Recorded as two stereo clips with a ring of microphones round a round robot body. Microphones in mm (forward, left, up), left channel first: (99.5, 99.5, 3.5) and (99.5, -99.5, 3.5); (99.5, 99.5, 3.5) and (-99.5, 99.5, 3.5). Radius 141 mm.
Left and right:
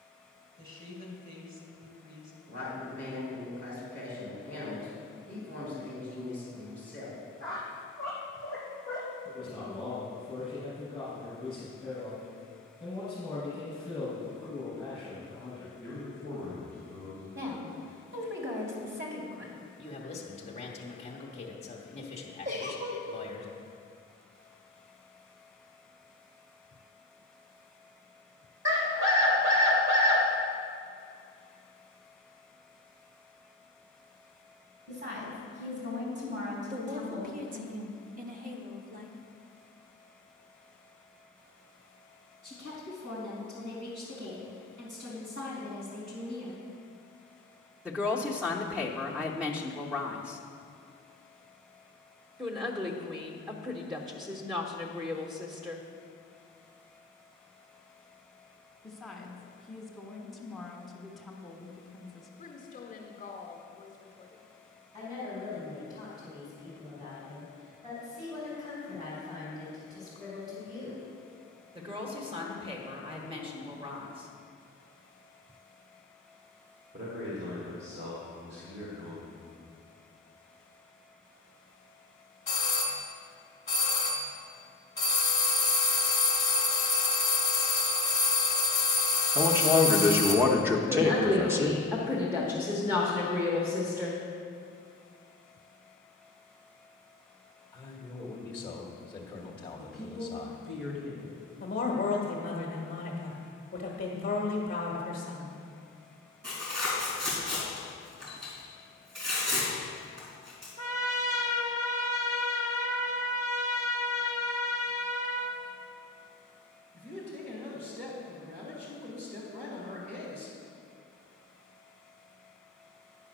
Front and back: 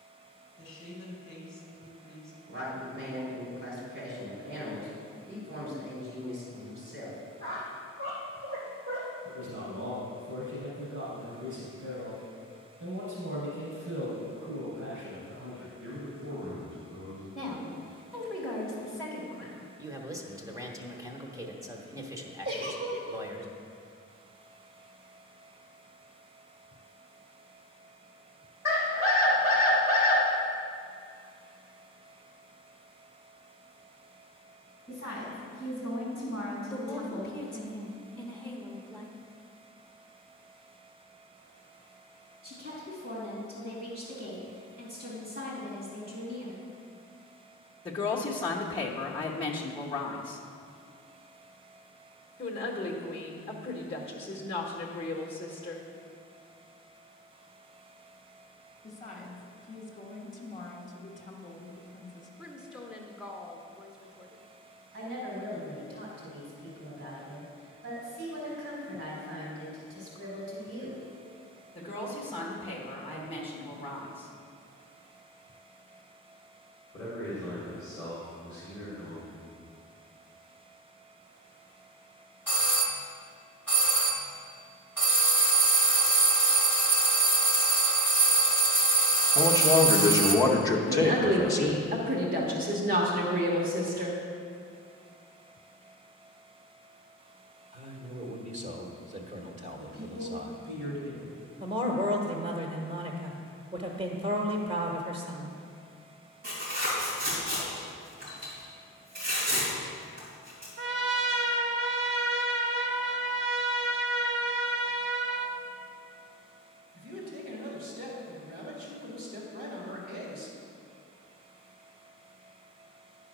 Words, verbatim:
The shaven face increased. Like the man in classification of animals, he forms an genius in himself. It was not long before he had forgotten her recent peril, and once more became filled with cruel passion for hunger. Now, as regards the second one. You have listened to the ranting mechanical cadence of inefficient actors, lawyers. Besides, he is going tomorrow to the, the temple. Appeared to him in a halo of light. She kept before them till they reached the gate and stood inside of it as they drew near. The girls who signed the paper I have mentioned will rise. To an ugly queen, a pretty duchess is not an agreeable sister. Besides, he is going tomorrow to the temple with the Princess Brimstone and Gall, was reported. I never willingly talk to these people about him. Let's see what a comfort I find it to scribble to you. The girls who signed the paper I have mentioned will rise. Whatever he has learned for himself, he was here and over. How much longer does your water trip take, Professor? A pretty duchess is not an agreeable sister. I knew it would be so, said Colonel Talbot with a sigh. A more worldly mother than Monica would have been thoroughly proud of her son.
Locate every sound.
0.6 s a woman speaking: 60° right, 2 m
2.5 s a man speaking: 145° right, 3 m
7.4 s a squeak: 130° right, 2.5 m
9.2 s a man speaking: straight behind, 3 m
15.8 s a man speaking: 145° right, 2.0 m
17.4 s a woman speaking: 90° right, 1.9 m
19.8 s a man speaking: 120° left, 1.0 m
22.4 s a giggle: 145° right, 0.8 m
28.6 s a scream: 100° right, 3 m
34.9 s a woman speaking: 70° right, 3.5 m
36.7 s a woman speaking: 85° right, 0.9 m
42.4 s a woman speaking: 135° right, 3 m
47.9 s a woman speaking: 10° right, 0.9 m
52.4 s a woman speaking: 40° right, 1.1 m
58.8 s a woman speaking: straight ahead, 1.4 m
62.4 s a woman speaking: 95° left, 1.4 m
64.9 s a woman speaking: 165° right, 3.5 m
71.8 s a woman speaking: 50° right, 1.6 m
76.9 s a man speaking: 75° right, 1.7 m
82.5 s a doorbell: 75° left, 1.3 m
89.3 s a man speaking: 35° right, 0.8 m
90.9 s a woman speaking: 165° right, 1.1 m
97.7 s a man speaking: 165° left, 1.2 m
99.8 s a woman speaking: 130° right, 3 m
101.6 s a man speaking: 135° left, 1.0 m
106.4 s tearing paper: 135° right, 3 m
110.8 s a trumpet: 150° right, 0.9 m
116.9 s a man speaking: 140° right, 2 m